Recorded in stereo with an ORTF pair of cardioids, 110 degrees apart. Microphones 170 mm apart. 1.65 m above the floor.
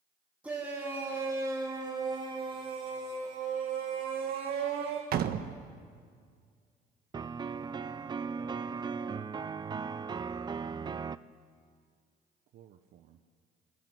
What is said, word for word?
Chloroform.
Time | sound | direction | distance
0.4 | a shout | 5° right | 4 m
5.1 | a door slam | 65° right | 1.4 m
7.1 | a piano | 25° right | 0.7 m
12.5 | a man speaking | 65° right | 1.2 m